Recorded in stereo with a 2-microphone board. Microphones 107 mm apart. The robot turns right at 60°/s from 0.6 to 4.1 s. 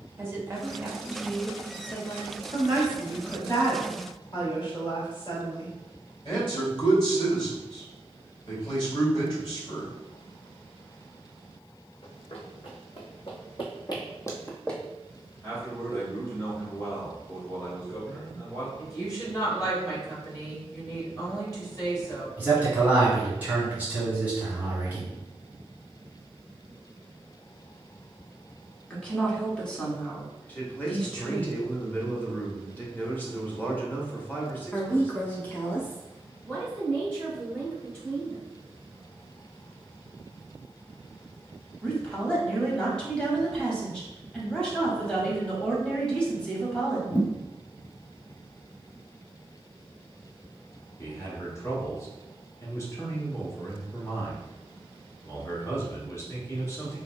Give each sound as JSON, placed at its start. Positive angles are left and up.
{"t": 0.2, "sound": "a woman speaking", "azimuth_deg": -45, "distance_m": 0.7}
{"t": 2.5, "sound": "a woman speaking", "azimuth_deg": -25, "distance_m": 1.6}
{"t": 6.2, "sound": "a man speaking", "side_deg": 45, "distance_m": 1.7}
{"t": 12.0, "sound": "running footsteps", "side_deg": 65, "distance_m": 1.8}
{"t": 15.4, "sound": "a man speaking", "side_deg": 20, "distance_m": 1.4}
{"t": 18.8, "sound": "a woman speaking", "side_deg": 30, "distance_m": 1.5}
{"t": 22.4, "sound": "a man speaking", "side_deg": -15, "distance_m": 1.3}
{"t": 28.9, "sound": "a woman speaking", "side_deg": 10, "distance_m": 1.0}
{"t": 30.5, "sound": "a man speaking", "side_deg": 15, "distance_m": 0.8}
{"t": 34.7, "sound": "a woman speaking", "side_deg": 20, "distance_m": 0.6}
{"t": 36.4, "sound": "a woman speaking", "side_deg": 10, "distance_m": 1.2}
{"t": 41.8, "sound": "a woman speaking", "side_deg": 10, "distance_m": 1.0}
{"t": 47.1, "sound": "a thud", "side_deg": 60, "distance_m": 1.1}
{"t": 51.0, "sound": "a man speaking", "side_deg": 25, "distance_m": 1.0}